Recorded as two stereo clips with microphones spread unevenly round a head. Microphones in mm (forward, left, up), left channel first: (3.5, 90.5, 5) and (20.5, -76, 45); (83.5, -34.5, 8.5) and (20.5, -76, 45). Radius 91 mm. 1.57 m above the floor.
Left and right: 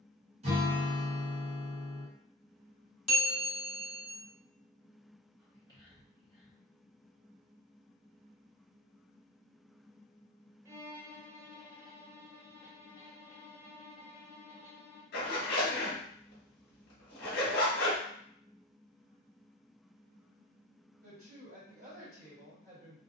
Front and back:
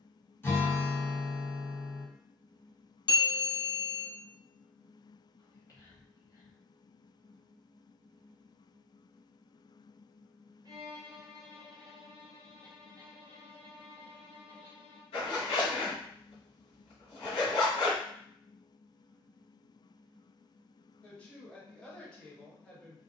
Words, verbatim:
The two at the other table had been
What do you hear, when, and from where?
0.4 s a guitar: 40° right, 1.2 m
3.1 s a bell: 35° left, 1.3 m
5.4 s whispering: 25° right, 1.2 m
10.7 s a violin: 150° right, 0.6 m
15.1 s a zipper: 65° left, 1.3 m
21.0 s a woman speaking: 55° right, 1.3 m